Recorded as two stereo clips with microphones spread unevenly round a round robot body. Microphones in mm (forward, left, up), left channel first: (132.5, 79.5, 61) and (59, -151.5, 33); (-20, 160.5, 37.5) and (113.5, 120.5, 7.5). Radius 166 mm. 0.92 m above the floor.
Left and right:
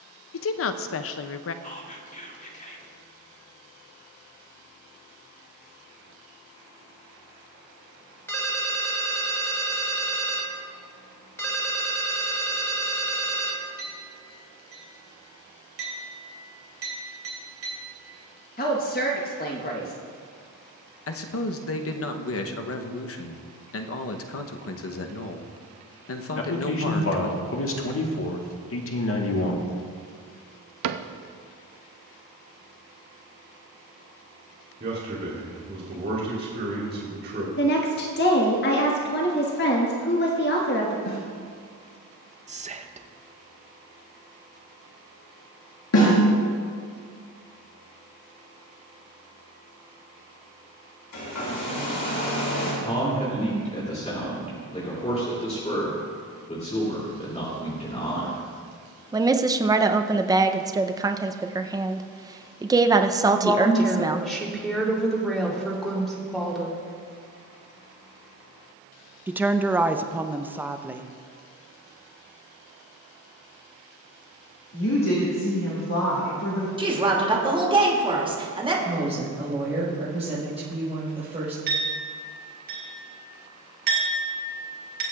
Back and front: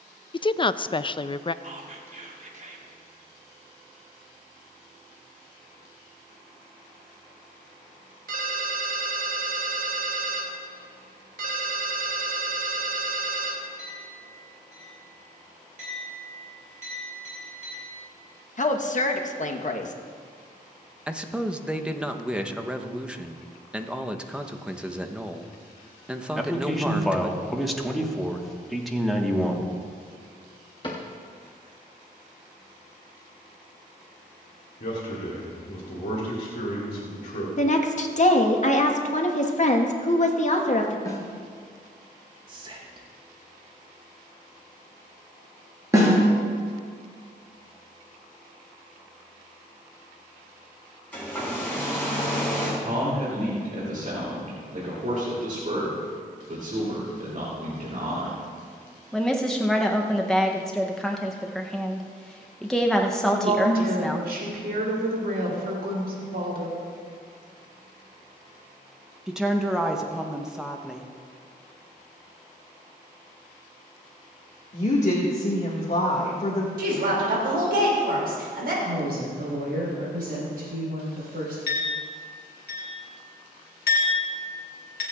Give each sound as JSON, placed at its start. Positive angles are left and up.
{"t": 0.3, "sound": "a woman speaking", "azimuth_deg": 100, "distance_m": 0.5}
{"t": 1.6, "sound": "whispering", "azimuth_deg": 10, "distance_m": 2.0}
{"t": 8.3, "sound": "a ringtone", "azimuth_deg": -10, "distance_m": 2.5}
{"t": 13.8, "sound": "a clink", "azimuth_deg": -85, "distance_m": 3.5}
{"t": 18.6, "sound": "a woman speaking", "azimuth_deg": 130, "distance_m": 1.2}
{"t": 21.1, "sound": "a man speaking", "azimuth_deg": 55, "distance_m": 0.9}
{"t": 26.4, "sound": "a man speaking", "azimuth_deg": 60, "distance_m": 1.3}
{"t": 30.8, "sound": "a cupboard door", "azimuth_deg": -120, "distance_m": 0.6}
{"t": 34.8, "sound": "a man speaking", "azimuth_deg": -165, "distance_m": 2.5}
{"t": 37.6, "sound": "a woman speaking", "azimuth_deg": 125, "distance_m": 1.4}
{"t": 41.0, "sound": "a snare drum", "azimuth_deg": 100, "distance_m": 3.0}
{"t": 42.5, "sound": "whispering", "azimuth_deg": -55, "distance_m": 1.0}
{"t": 45.9, "sound": "a snare drum", "azimuth_deg": 55, "distance_m": 4.5}
{"t": 51.1, "sound": "a hair dryer", "azimuth_deg": 85, "distance_m": 4.5}
{"t": 52.8, "sound": "a man speaking", "azimuth_deg": 5, "distance_m": 3.0}
{"t": 59.1, "sound": "a woman speaking", "azimuth_deg": -80, "distance_m": 0.6}
{"t": 63.3, "sound": "a woman speaking", "azimuth_deg": -15, "distance_m": 3.0}
{"t": 69.3, "sound": "a woman speaking", "azimuth_deg": -55, "distance_m": 0.7}
{"t": 74.7, "sound": "a woman speaking", "azimuth_deg": 125, "distance_m": 2.0}
{"t": 76.8, "sound": "a woman speaking", "azimuth_deg": -40, "distance_m": 2.5}
{"t": 78.8, "sound": "a woman speaking", "azimuth_deg": -45, "distance_m": 4.5}
{"t": 81.7, "sound": "a clink", "azimuth_deg": -170, "distance_m": 1.4}